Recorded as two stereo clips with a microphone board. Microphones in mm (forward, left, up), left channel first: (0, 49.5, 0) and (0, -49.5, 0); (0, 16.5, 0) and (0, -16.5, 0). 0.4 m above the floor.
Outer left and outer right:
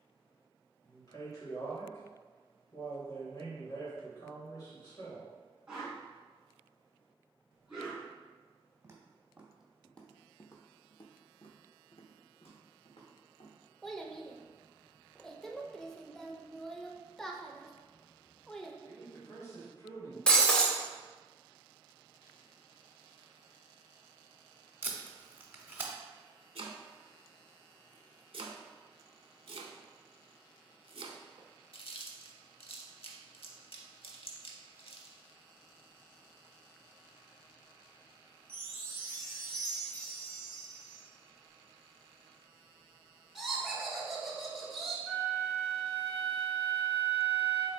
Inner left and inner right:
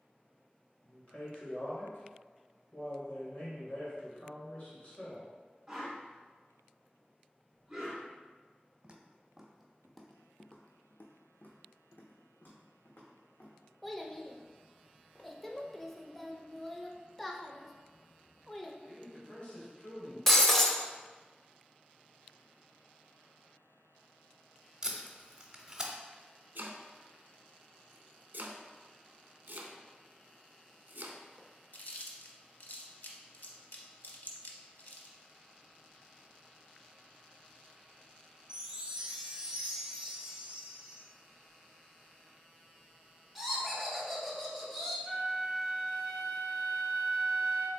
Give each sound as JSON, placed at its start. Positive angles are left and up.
{"t": 0.8, "sound": "a man speaking", "side_deg": 40, "distance_m": 2.0}
{"t": 5.7, "sound": "a whoosh", "side_deg": -5, "distance_m": 1.5}
{"t": 8.8, "sound": "footsteps", "side_deg": -30, "distance_m": 1.0}
{"t": 13.8, "sound": "a child speaking", "side_deg": 5, "distance_m": 0.5}
{"t": 18.8, "sound": "a man speaking", "side_deg": 35, "distance_m": 1.8}
{"t": 20.3, "sound": "breaking glass", "side_deg": 10, "distance_m": 0.6}
{"t": 24.8, "sound": "tape being pulled", "side_deg": -20, "distance_m": 0.7}
{"t": 26.6, "sound": "chopping", "side_deg": -75, "distance_m": 0.6}
{"t": 31.7, "sound": "chewing", "side_deg": 65, "distance_m": 0.7}
{"t": 38.5, "sound": "a chime", "side_deg": -25, "distance_m": 1.1}
{"t": 43.4, "sound": "laughter", "side_deg": 0, "distance_m": 1.2}
{"t": 45.1, "sound": "a flute", "side_deg": 10, "distance_m": 0.8}